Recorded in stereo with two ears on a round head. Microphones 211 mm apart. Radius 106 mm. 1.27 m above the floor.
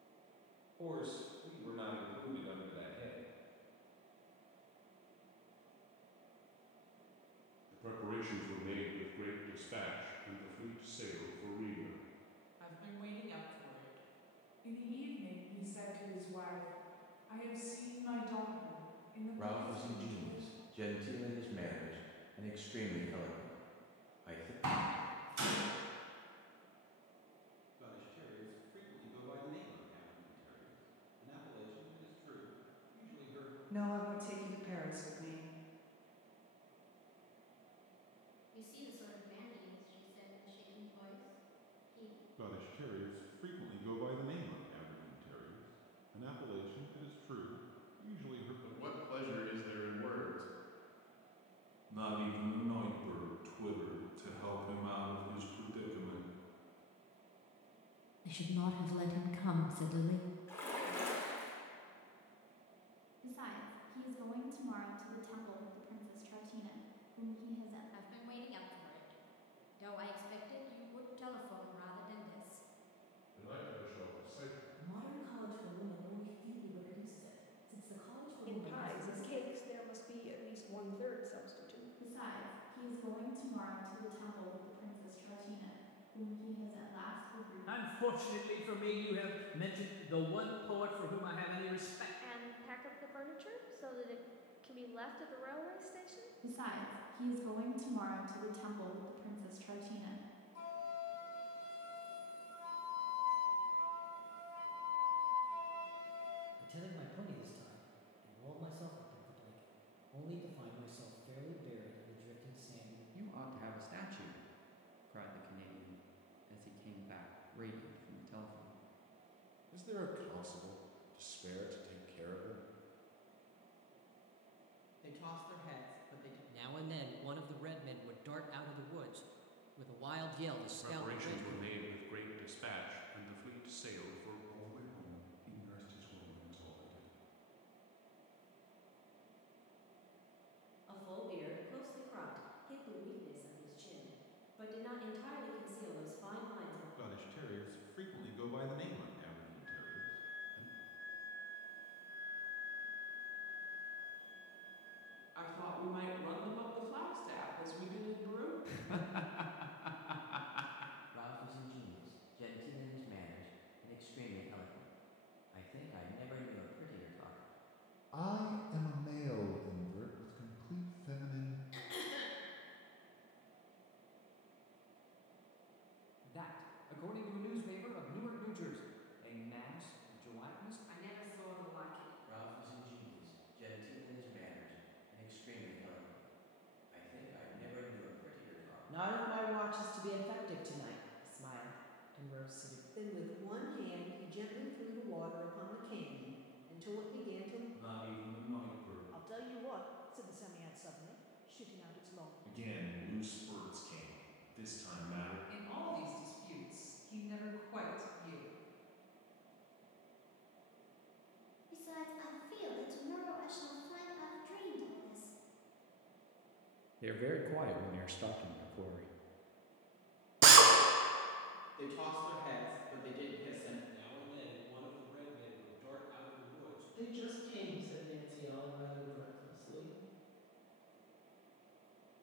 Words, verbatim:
Of course, we were not included under that head. The preparations were made with great dispatch, and the fleet sailed for Riga. I've been waiting up for it. In the evening, he said to his wife, I have seen my daughter in the Ralph was ingenious, genteel in his manners, and extremely eloquent. I think Scottish Terriers frequently go by the name of Appleton Terriers. An appellation, it is true, usually heard. No, I won't take you to Paris with me. You see the sort of man he is, she said in a shaking voice. He... Scottish Terriers frequently go by the name of Aberdeen Terriers. An appellation, it is true, usually heard. But what pleasure is there in words? Not even the night bird twittered to help him out of his predicament. I should not have let him come, said Lily. Besides, he is going tomorrow to the temple with the Princess Troutina, whom he has... I've been waiting up for it. Though I expected you would telephone rather than this. The night of the show was sacred. Modern college for women only feebly reproduced it. Since the college for women... In pies and cakes, there must be at least one-third substitute. Besides, he is going tomorrow to the temple with the Princess Troutina, whom he has at last agreed. Unfortunately for me, you have mentioned the one poet for whom I have any respect. And pack up the furniture so that it can be left at the railway station? Besides, he is going tomorrow to the temple with the Princess Troutina. I tethered my pony this time and rolled myself up in the blanket, only to find myself fairly buried in the drifting sand. You ought to have a statue, cried the Canadian, as he came back, radiant from the telephone. Is there a constable to spare to take care of her? They tossed their heads, but they didn't. Now and then, one of the red men would dart out of the woods with a wild yell to scout. Preparations were made with great dispatch, and the fleet sailed for all the way home. He nursed his wound and was all they did. A full beard, closely cropped, hid the weakness of his chin, but did not entirely conceal those fine lines of... Scottish Terriers frequently go by the name of Aberdeen Terriers. I thought we might run them up the Flagstaff as we did in Peru. Ralph was ingenious, genteel in his manners, and extremely eloquent. I think I never knew a prettier talker. I am a male invert with complete feminine... That, according to a newspaper of Newark, New Jersey, a mass of gelatinous... I never saw the like it. Ralph was ingenious, genteel in his manners, and extremely eloquent. I think I never knew a prettier talker. Not on my watch is to be effective tonight, I smiled, and rose seated. Then with one hand he gently threw the water upon the candy until it began to... Not even the night bird. I'll tell you what, said the Semiad suddenly, shooting out its long. Again, loose words came. This time mattered. In all these disputes, he never quite yielded. Besides, I feel that tomorrow I shall find I've dreamed of this. They are very quiet when they are stalking the quarry. They tossed their heads, but they didn't hiss him. Now and then, one of the red men would dart out of the woods. They just came, said Nancy Ellen rather breathlessly.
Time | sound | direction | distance
0.8 | a man speaking | 20° right (ahead or behind) | 1.5 m
7.7 | a man speaking | 30° right (ahead or behind) | 0.8 m
12.6 | a woman speaking | 70° right (ahead or behind) | 1.5 m
14.6 | a woman speaking | 75° left (ahead or behind) | 3 m
19.4 | a man speaking | 5° right (ahead or behind) | 0.8 m
24.6 | a door slam | 85° right | 2.5 m
27.8 | a man speaking | 40° right (ahead or behind) | 1.3 m
33.7 | a woman speaking | 5° right (ahead or behind) | 1.4 m
38.5 | a woman speaking | 70° left (ahead or behind) | 2.5 m
42.4 | a man speaking | 60° right (ahead or behind) | 0.6 m
48.6 | a man speaking | 70° left (ahead or behind) | 1.4 m
51.9 | a man speaking | 70° right (ahead or behind) | 1.6 m
58.2 | a woman speaking | 75° left (ahead or behind) | 0.5 m
60.5 | a splash | 10° left (ahead or behind) | 0.9 m
63.2 | a woman speaking | 75° right (ahead or behind) | 1.1 m
67.9 | a woman speaking | 55° left (ahead or behind) | 1.1 m
73.4 | a man speaking | 25° left (ahead or behind) | 2.5 m
74.8 | a woman speaking | 75° right (ahead or behind) | 1.0 m
78.5 | a woman speaking | 25° left (ahead or behind) | 0.8 m
82.0 | a woman speaking | 50° left (ahead or behind) | 1.7 m
87.7 | a man speaking | 55° left (ahead or behind) | 0.5 m
92.2 | a woman speaking | 5° right (ahead or behind) | 0.7 m
96.4 | a woman speaking | 70° right (ahead or behind) | 1.1 m
100.5 | a flute | 70° left (ahead or behind) | 1.0 m
106.6 | a man speaking | 25° right (ahead or behind) | 0.7 m
113.1 | a man speaking | 40° right (ahead or behind) | 0.9 m
119.7 | a man speaking | 35° right (ahead or behind) | 0.8 m
125.0 | a woman speaking | 40° left (ahead or behind) | 0.7 m
126.5 | a man speaking | 55° right (ahead or behind) | 0.5 m
130.7 | a man speaking | 60° right (ahead or behind) | 0.9 m
134.5 | a man speaking | 80° right | 1.7 m
140.9 | a woman speaking | centre (ahead or behind) | 1.9 m
147.0 | a man speaking | 55° left (ahead or behind) | 1.0 m
149.6 | a flute | 45° left (ahead or behind) | 1.3 m
155.3 | a woman speaking | 65° right (ahead or behind) | 1.3 m
158.7 | laughter | 85° left | 0.8 m
161.1 | a man speaking | 70° left (ahead or behind) | 0.6 m
168.1 | a man speaking | 20° left (ahead or behind) | 0.5 m
171.7 | throat clearing | 60° left (ahead or behind) | 1.0 m
176.2 | a man speaking | 20° left (ahead or behind) | 1.0 m
180.9 | a woman speaking | 75° left (ahead or behind) | 2 m
182.3 | a man speaking | 35° right (ahead or behind) | 2 m
188.9 | a woman speaking | 20° right (ahead or behind) | 0.6 m
192.9 | a woman speaking | 20° right (ahead or behind) | 1.4 m
197.7 | a man speaking | 80° left | 3 m
199.1 | a woman speaking | centre (ahead or behind) | 0.5 m
202.4 | a man speaking | 30° right (ahead or behind) | 1.0 m
205.5 | a woman speaking | 70° left (ahead or behind) | 2.5 m
211.7 | a woman speaking | 35° left (ahead or behind) | 1.2 m
217.0 | a man speaking | 35° right (ahead or behind) | 0.6 m
220.4 | a drill | 55° right (ahead or behind) | 0.8 m
221.8 | a woman speaking | 35° left (ahead or behind) | 2.5 m
223.9 | a man speaking | 20° right (ahead or behind) | 2.5 m
226.9 | a woman speaking | 70° left (ahead or behind) | 2.5 m